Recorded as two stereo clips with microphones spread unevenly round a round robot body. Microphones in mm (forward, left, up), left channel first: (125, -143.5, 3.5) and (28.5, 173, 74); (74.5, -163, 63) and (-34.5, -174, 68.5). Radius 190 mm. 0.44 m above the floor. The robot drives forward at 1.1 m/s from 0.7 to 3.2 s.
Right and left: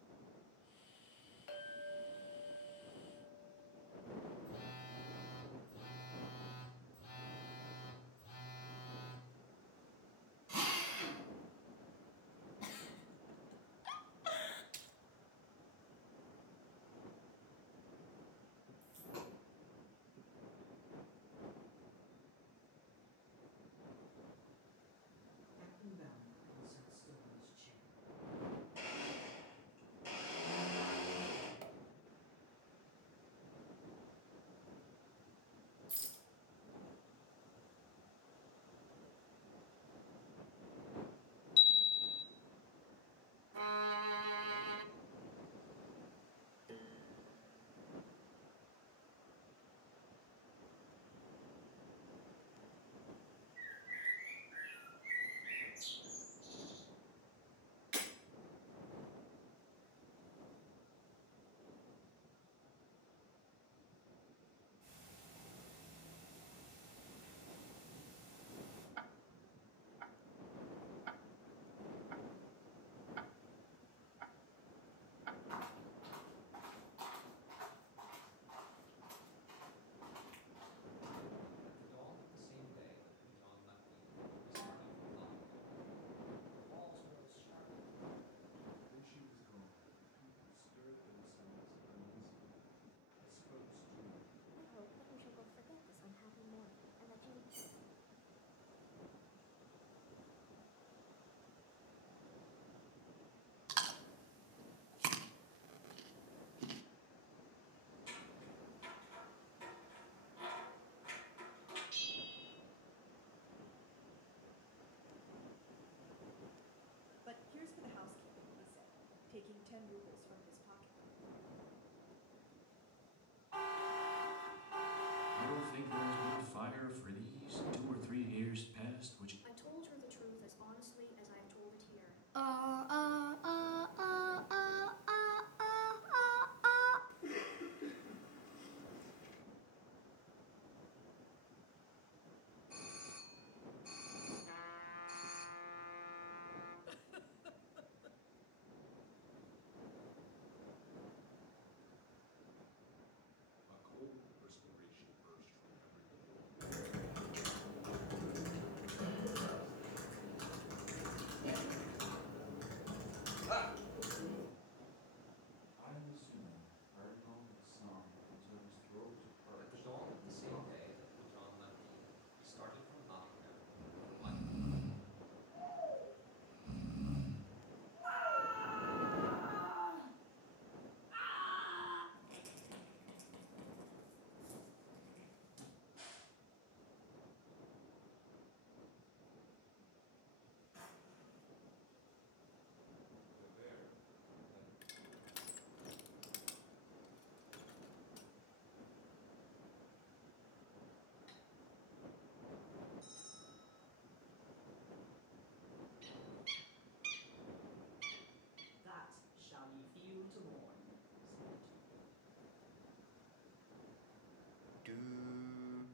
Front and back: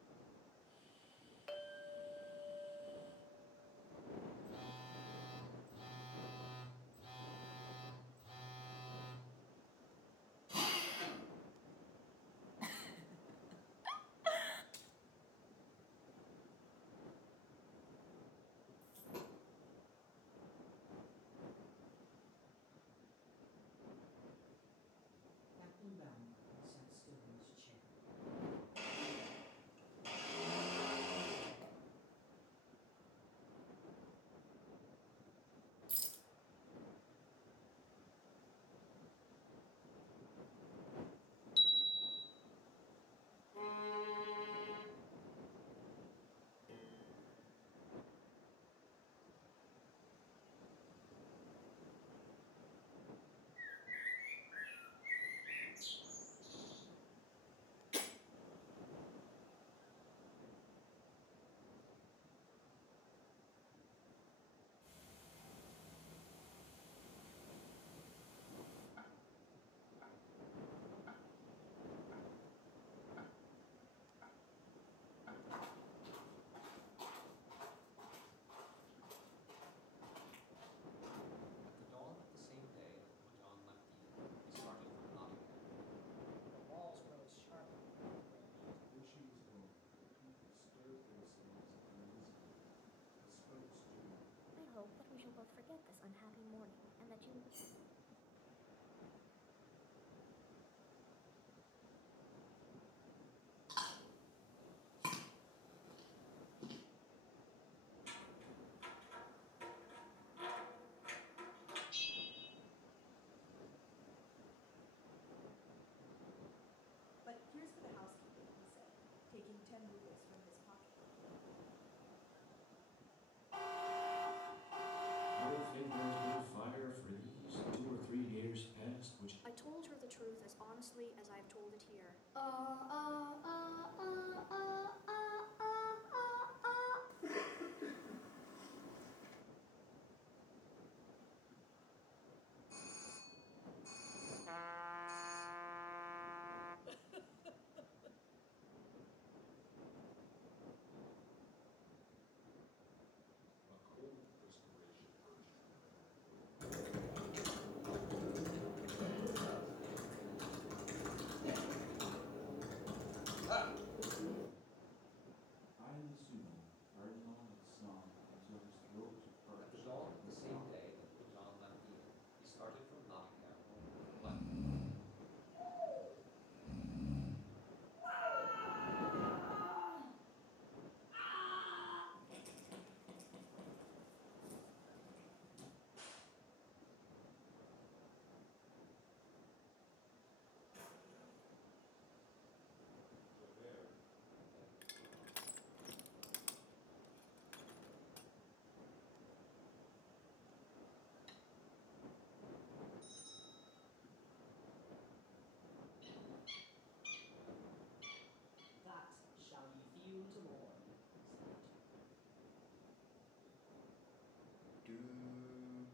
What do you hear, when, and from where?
1.5 s a clink: 85° right, 2.0 m; by 4.3 s 130° right, 2.5 m
4.5 s a phone buzzing: 145° right, 3 m
10.5 s a drill: 150° left, 2.5 m
12.6 s a giggle: 100° right, 0.7 m
14.7 s a splash: 40° left, 0.5 m
18.8 s a dropped coin: 160° left, 3 m
25.6 s a man speaking: 170° left, 1.8 m
28.8 s a blender: 165° right, 3.5 m
31.6 s a pop: 100° left, 0.9 m
35.9 s a rattle: 170° right, 0.8 m
41.6 s a chime: 30° right, 0.9 m
43.5 s a violin: 60° left, 0.7 m
46.7 s a piano: 30° left, 1.5 m
53.6 s a bird: 160° left, 5 m
57.9 s breaking glass: 145° left, 3.5 m
64.8 s ticking: 95° left, 3 m
69.0 s ticking: 110° left, 0.5 m
75.5 s footsteps: 120° left, 3.5 m; by 81.2 s 155° left, 5 m
81.7 s a man speaking: 145° right, 3 m
84.5 s a snare drum: 50° left, 1.3 m
86.5 s a man speaking: 100° right, 1.8 m
88.9 s a man speaking: 160° left, 3 m
94.6 s a woman speaking: 110° right, 0.7 m
97.5 s cutlery clinking: 140° left, 3.5 m
103.7 s chewing: 130° left, 0.6 m
108.1 s scissors: 175° right, 4 m
111.9 s a bell: 130° left, 3.5 m
117.3 s a woman speaking: 35° left, 0.9 m
123.5 s a buzzer: 170° left, 2.5 m
125.4 s a man speaking: 30° left, 2.5 m
129.4 s a woman speaking: 80° right, 1.3 m
132.3 s singing: 60° left, 0.6 m
137.1 s a cough: 45° right, 0.9 m
142.7 s a doorbell: straight ahead, 1.2 m
144.5 s a trumpet: 110° right, 0.8 m
146.9 s a giggle: 30° right, 0.6 m
153.7 s a man speaking: 140° left, 2.0 m
156.6 s typing on a keyboard: 165° left, 2.5 m
163.5 s a shout: 15° right, 1.6 m
165.8 s a man speaking: 155° left, 3.5 m
169.6 s a man speaking: 120° left, 4.5 m
173.8 s snoring: 75° left, 2.5 m
178.0 s a scream: 140° left, 3 m
182.1 s writing: 150° left, 2.5 m
185.9 s a crack: straight behind, 5 m
190.7 s a drawer: 170° right, 3.5 m
193.4 s a man speaking: 105° left, 2.0 m
194.8 s crushing: 65° right, 0.9 m
201.3 s tapping: 155° right, 2.5 m
203.0 s a bell: 150° left, 4 m
206.0 s a bird: 115° left, 1.4 m
208.8 s a woman speaking: 165° left, 1.2 m
214.8 s singing: 90° left, 0.7 m